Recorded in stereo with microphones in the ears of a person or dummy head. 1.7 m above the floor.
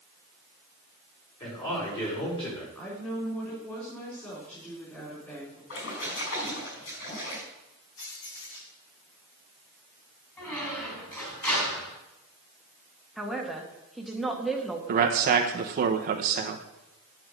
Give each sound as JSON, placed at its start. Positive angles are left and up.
{"t": 1.4, "sound": "a man speaking", "side_deg": 25, "distance_m": 5.5}
{"t": 2.8, "sound": "a woman speaking", "side_deg": 5, "distance_m": 4.0}
{"t": 5.7, "sound": "a splash", "side_deg": 65, "distance_m": 5.5}
{"t": 8.0, "sound": "keys jangling", "side_deg": 55, "distance_m": 6.0}
{"t": 10.4, "sound": "a squeak", "side_deg": 10, "distance_m": 4.0}
{"t": 13.2, "sound": "a man speaking", "side_deg": -5, "distance_m": 1.4}
{"t": 14.9, "sound": "a man speaking", "side_deg": -50, "distance_m": 1.2}